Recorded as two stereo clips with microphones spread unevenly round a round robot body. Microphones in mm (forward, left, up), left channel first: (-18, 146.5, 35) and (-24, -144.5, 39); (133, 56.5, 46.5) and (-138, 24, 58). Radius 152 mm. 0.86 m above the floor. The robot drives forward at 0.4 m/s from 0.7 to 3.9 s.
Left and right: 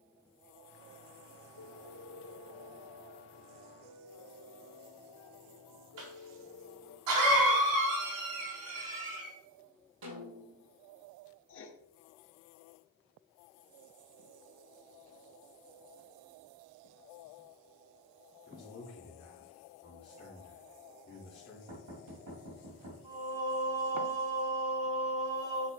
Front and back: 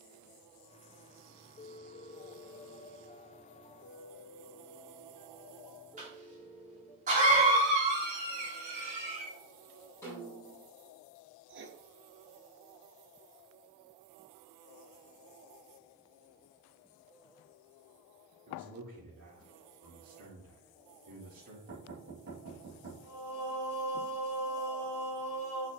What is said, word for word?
Located at on the stern deck, near the stern.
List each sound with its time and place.
1.6 s a piano: 65° left, 2.5 m; by 7.0 s 85° left, 2.5 m
6.0 s a cough: 110° right, 3.5 m
10.0 s a snare drum: 75° right, 3.5 m
11.5 s writing: 140° left, 1.0 m
18.5 s a man speaking: 150° left, 3 m
21.7 s knocking: 120° right, 3.5 m
23.0 s singing: 95° right, 2 m